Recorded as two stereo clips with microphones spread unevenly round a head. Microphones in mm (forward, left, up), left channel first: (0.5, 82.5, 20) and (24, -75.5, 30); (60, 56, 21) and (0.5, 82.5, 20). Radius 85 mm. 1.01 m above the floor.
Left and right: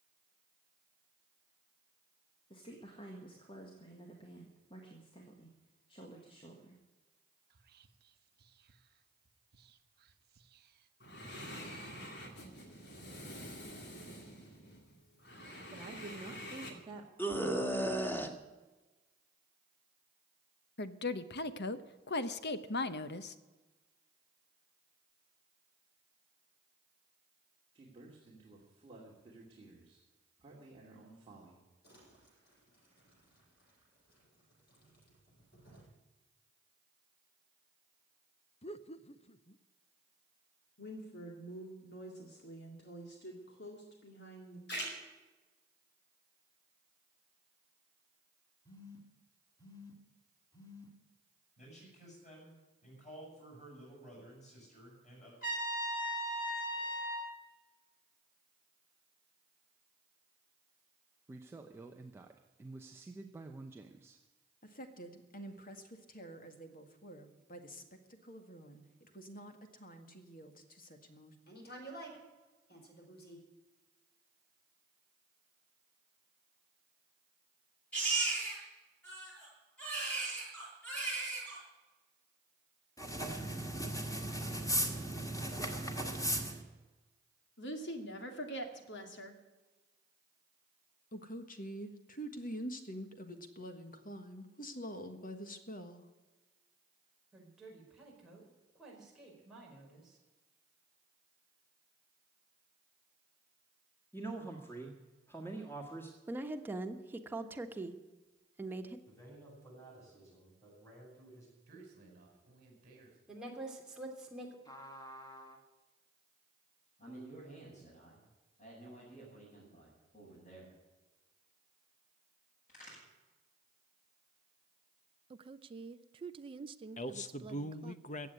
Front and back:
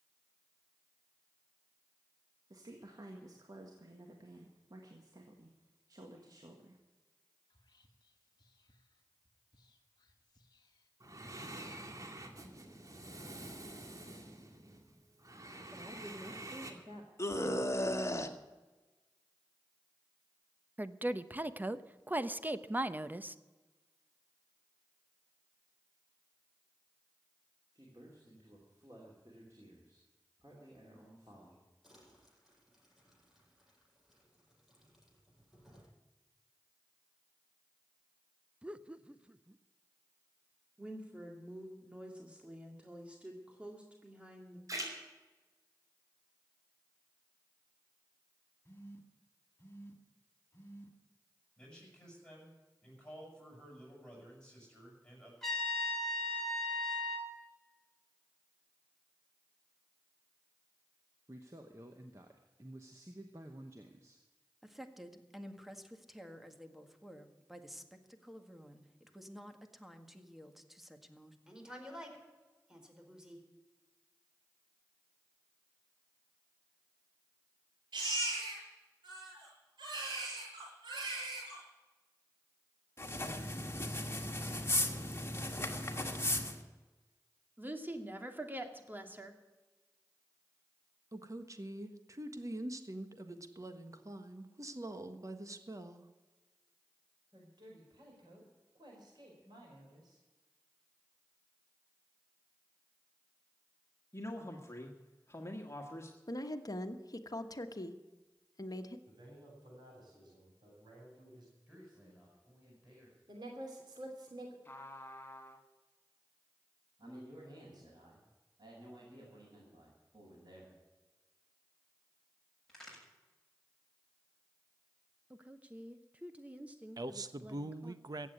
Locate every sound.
2.5 s a woman speaking: 150° left, 1.7 m
7.5 s whispering: 60° right, 1.3 m
11.0 s breathing: 120° left, 2 m
15.7 s a woman speaking: 145° right, 1.7 m
17.2 s a scream: 20° left, 1.9 m
20.8 s a woman speaking: 95° left, 0.9 m
27.8 s a man speaking: 145° right, 2.5 m
31.8 s crumpling: 75° left, 8.5 m
38.6 s laughter: 95° left, 0.7 m
40.8 s a woman speaking: 85° left, 2 m
44.7 s a splash: 125° left, 5.5 m
48.6 s a phone buzzing: 30° left, 2.5 m
51.6 s a man speaking: 55° left, 7.5 m
55.4 s a trumpet: 60° left, 4.5 m
61.3 s a man speaking: 160° right, 0.8 m
64.6 s a woman speaking: 70° left, 1.9 m
71.5 s a woman speaking: 75° left, 5 m
77.9 s a baby crying: straight behind, 9 m
83.0 s writing: 30° left, 1.8 m
87.6 s a woman speaking: 95° left, 2 m
91.1 s a woman speaking: 125° left, 1.5 m
97.3 s a woman speaking: 170° right, 5 m
104.1 s a man speaking: 20° left, 1.6 m
106.3 s a woman speaking: 5° right, 1.2 m
109.1 s a man speaking: 170° left, 8.5 m
111.7 s a man speaking: 130° right, 4.5 m
113.3 s a woman speaking: 170° right, 3 m
114.7 s a trumpet: 30° left, 1.7 m
117.0 s a man speaking: 150° left, 6.5 m
122.7 s a crack: 60° left, 7 m
125.3 s a woman speaking: 135° right, 0.6 m
127.0 s a man speaking: 140° left, 0.9 m